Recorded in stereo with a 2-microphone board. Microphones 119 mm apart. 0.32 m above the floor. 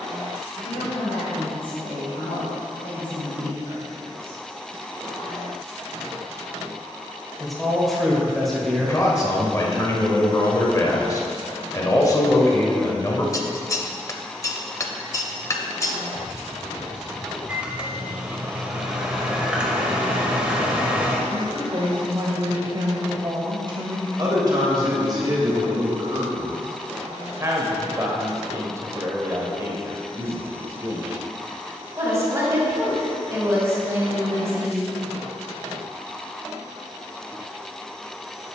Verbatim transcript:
It's all true, Professor Dear. Caught some by turning them over on their backs, and also locating a number of... Other times it was hidden in a little curtain. Passengers got these things for every allocation, usually. What a splendid proof, they will exclaim when they see you.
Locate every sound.
0.6 s a woman speaking: 55° left (ahead or behind), 1.8 m
7.4 s a man speaking: centre (ahead or behind), 1.4 m
8.8 s a man speaking: 30° left (ahead or behind), 1.0 m
13.3 s scissors: 25° left (ahead or behind), 0.5 m
16.1 s a microwave: 10° right (ahead or behind), 0.8 m
21.3 s a woman speaking: 40° right (ahead or behind), 1.3 m
24.2 s a man speaking: 35° right (ahead or behind), 1.7 m
27.4 s a man speaking: 25° right (ahead or behind), 1.0 m
32.0 s a woman speaking: 25° right (ahead or behind), 1.9 m